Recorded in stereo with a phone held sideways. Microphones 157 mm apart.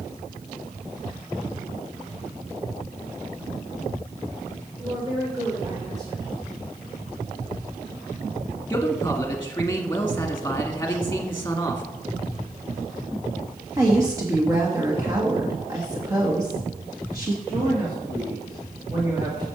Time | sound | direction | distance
4.8 | a woman speaking | 25° right (ahead or behind) | 2.5 m
8.7 | a man speaking | 15° left (ahead or behind) | 1.6 m
13.8 | a woman speaking | 20° right (ahead or behind) | 1.6 m
17.5 | a man speaking | 25° right (ahead or behind) | 2 m